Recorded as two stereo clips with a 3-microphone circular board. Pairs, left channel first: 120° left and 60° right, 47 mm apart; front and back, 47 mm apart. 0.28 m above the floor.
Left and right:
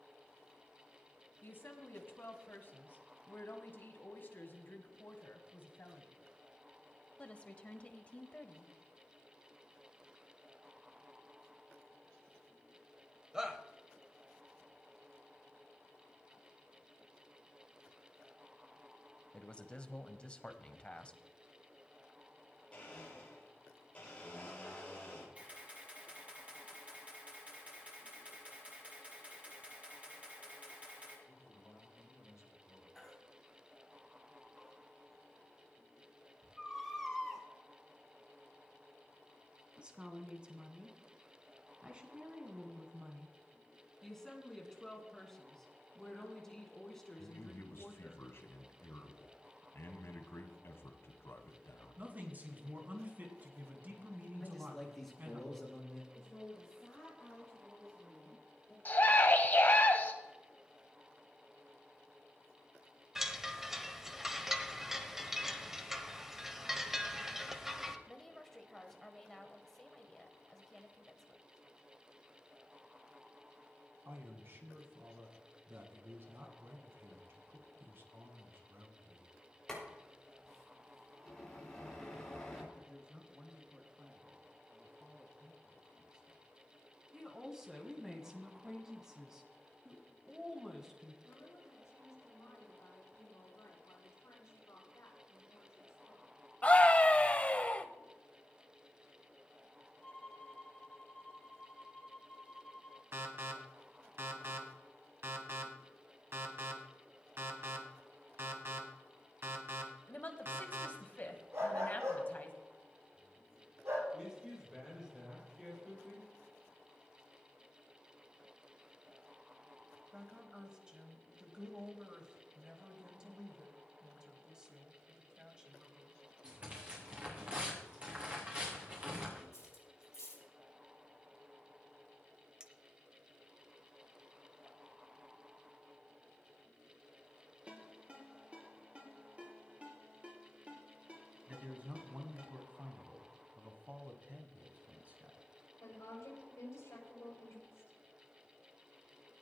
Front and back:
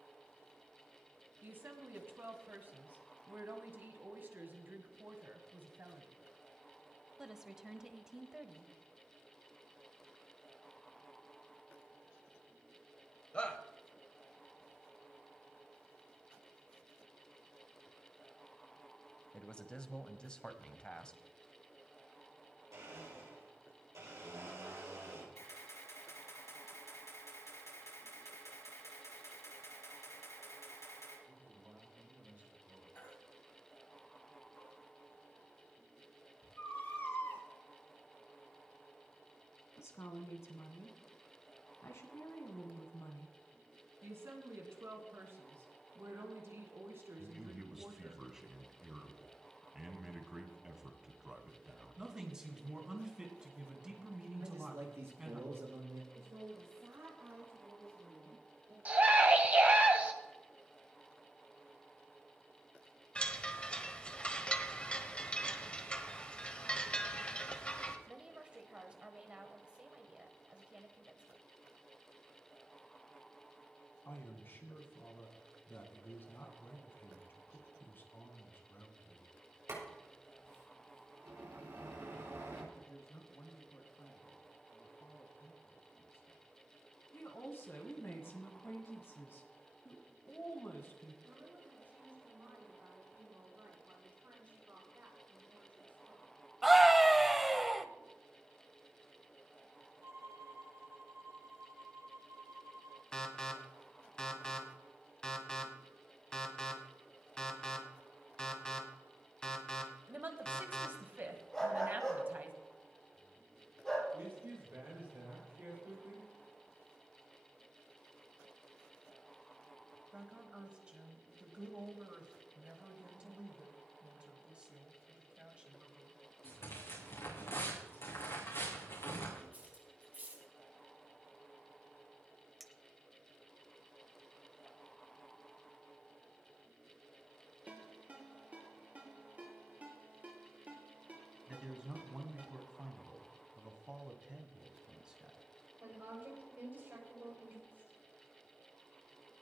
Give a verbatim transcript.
The assembly of twelve persons, were it only to eat oysters and drink porter, was a felony. Let us return to eighteen thirty. Ah! It was a dismal and disheartening task. The scholar needs money. I should marry a woman with money. The assembly of twelve persons, were it only to eat oysters and drink water. He was feverish and irritable. Anne made a great effort to drive it down. Nothing seems more unfit to give a deeper meaning I to life. I just like these balls of onion. Many of our streetcars are made out of the same idea as a can of condensed milk. I am sure, Father, that it is not right of him to put things on this round table. There is not one of our time. We also made some acquaintances who almost concurred. In the month of Sixtus the Fifth, when an anathematized. Whiskey as bad as that, yes, quickly? Back on Earth, Jim, the good old Earth, never again to leave it, answered whistling for the couch and there is not one report findable of a fall of tadpoles from the sky. An object of indestructible interest.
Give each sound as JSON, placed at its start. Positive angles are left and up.
{"t": 1.4, "sound": "a woman speaking", "azimuth_deg": 150, "distance_m": 1.7}
{"t": 7.2, "sound": "a woman speaking", "azimuth_deg": 120, "distance_m": 0.9}
{"t": 13.3, "sound": "a shout", "azimuth_deg": -5, "distance_m": 1.2}
{"t": 19.3, "sound": "a man speaking", "azimuth_deg": 65, "distance_m": 1.1}
{"t": 22.7, "sound": "a blender", "azimuth_deg": -175, "distance_m": 7.0}
{"t": 25.4, "sound": "a camera shutter", "azimuth_deg": 5, "distance_m": 5.5}
{"t": 31.3, "sound": "a man speaking", "azimuth_deg": 135, "distance_m": 5.0}
{"t": 33.0, "sound": "a baby crying", "azimuth_deg": 35, "distance_m": 5.0}
{"t": 39.8, "sound": "a woman speaking", "azimuth_deg": 10, "distance_m": 2.0}
{"t": 44.0, "sound": "a woman speaking", "azimuth_deg": -160, "distance_m": 2.5}
{"t": 47.2, "sound": "a man speaking", "azimuth_deg": 105, "distance_m": 1.7}
{"t": 52.0, "sound": "a man speaking", "azimuth_deg": -105, "distance_m": 2.5}
{"t": 54.4, "sound": "a man speaking", "azimuth_deg": -155, "distance_m": 4.0}
{"t": 56.1, "sound": "a woman speaking", "azimuth_deg": -155, "distance_m": 7.0}
{"t": 58.9, "sound": "a scream", "azimuth_deg": 145, "distance_m": 1.4}
{"t": 63.1, "sound": "a chime", "azimuth_deg": 10, "distance_m": 1.1}
{"t": 68.1, "sound": "a woman speaking", "azimuth_deg": -170, "distance_m": 1.3}
{"t": 74.0, "sound": "a man speaking", "azimuth_deg": -30, "distance_m": 2.0}
{"t": 79.7, "sound": "boiling", "azimuth_deg": -160, "distance_m": 7.0}
{"t": 82.7, "sound": "a man speaking", "azimuth_deg": 15, "distance_m": 3.0}
{"t": 87.1, "sound": "a woman speaking", "azimuth_deg": 15, "distance_m": 1.9}
{"t": 91.2, "sound": "a woman speaking", "azimuth_deg": 140, "distance_m": 5.5}
{"t": 96.6, "sound": "a scream", "azimuth_deg": 95, "distance_m": 1.0}
{"t": 100.0, "sound": "a violin", "azimuth_deg": -175, "distance_m": 1.5}
{"t": 103.1, "sound": "an alarm", "azimuth_deg": -70, "distance_m": 1.7}
{"t": 110.1, "sound": "a woman speaking", "azimuth_deg": 155, "distance_m": 1.7}
{"t": 111.5, "sound": "a dog barking", "azimuth_deg": -80, "distance_m": 6.0}
{"t": 114.1, "sound": "a man speaking", "azimuth_deg": -135, "distance_m": 7.5}
{"t": 120.1, "sound": "a woman speaking", "azimuth_deg": -125, "distance_m": 1.7}
{"t": 126.4, "sound": "tearing paper", "azimuth_deg": 5, "distance_m": 4.5}
{"t": 129.5, "sound": "cutlery clinking", "azimuth_deg": 130, "distance_m": 5.0}
{"t": 132.6, "sound": "a clink", "azimuth_deg": -100, "distance_m": 0.7}
{"t": 137.7, "sound": "a ringtone", "azimuth_deg": -125, "distance_m": 3.5}
{"t": 141.5, "sound": "a man speaking", "azimuth_deg": -110, "distance_m": 1.6}
{"t": 145.8, "sound": "a woman speaking", "azimuth_deg": 140, "distance_m": 6.5}